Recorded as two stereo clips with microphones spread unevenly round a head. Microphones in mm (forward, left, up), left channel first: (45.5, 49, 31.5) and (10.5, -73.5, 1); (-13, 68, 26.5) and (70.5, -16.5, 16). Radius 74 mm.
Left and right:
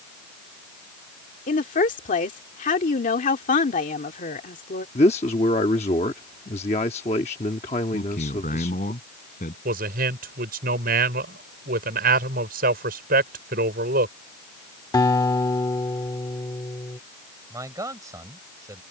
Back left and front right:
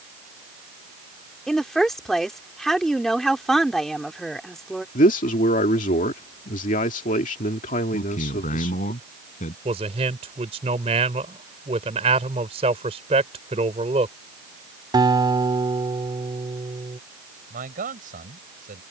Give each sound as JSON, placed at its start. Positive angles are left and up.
{"t": 1.5, "sound": "a woman speaking", "azimuth_deg": 50}
{"t": 5.0, "sound": "a man speaking", "azimuth_deg": 125}
{"t": 7.9, "sound": "a man speaking", "azimuth_deg": 115}
{"t": 9.7, "sound": "a man speaking", "azimuth_deg": -100}
{"t": 14.9, "sound": "a guitar", "azimuth_deg": 10}
{"t": 17.5, "sound": "a man speaking", "azimuth_deg": -40}